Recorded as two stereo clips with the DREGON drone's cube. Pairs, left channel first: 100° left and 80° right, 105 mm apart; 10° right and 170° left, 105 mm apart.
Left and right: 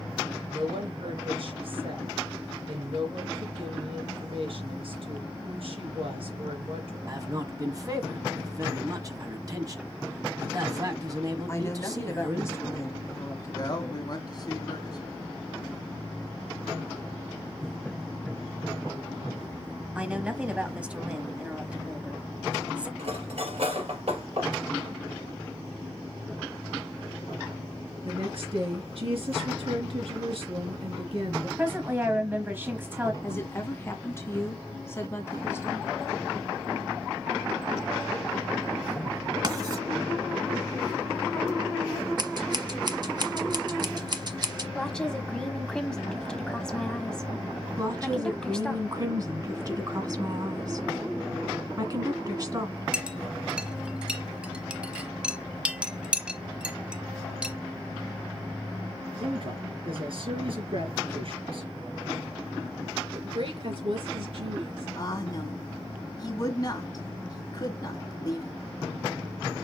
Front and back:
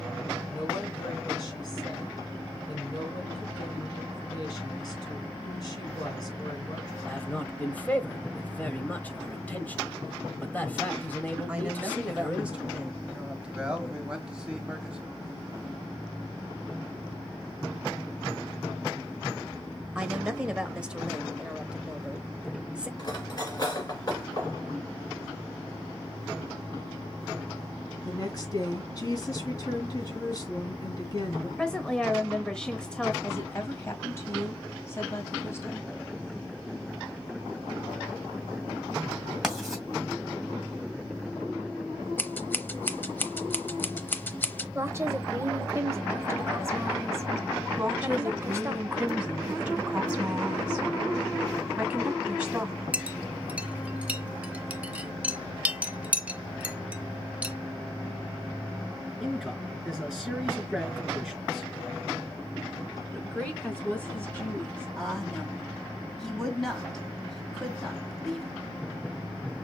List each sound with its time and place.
0.5 s a woman speaking: 60° right, 2.5 m
7.1 s a man speaking: 75° right, 1.2 m
11.5 s a woman speaking: 100° left, 1.2 m
13.5 s a man speaking: 90° left, 1.7 m
19.9 s a woman speaking: 125° right, 0.9 m
23.0 s cutlery clinking: 60° right, 2.5 m
28.0 s a woman speaking: 60° right, 3 m
31.6 s a woman speaking: 80° right, 0.9 m
33.2 s a woman speaking: 45° left, 2 m
39.4 s writing: 105° right, 2.5 m
42.2 s scissors: 75° right, 0.8 m
44.8 s a woman speaking: 170° left, 1.0 m
47.8 s a woman speaking: 120° right, 1.8 m
52.9 s a clink: 135° right, 0.8 m
59.2 s a man speaking: 100° right, 4 m
63.1 s a woman speaking: 90° right, 3 m
65.0 s a woman speaking: 70° left, 2 m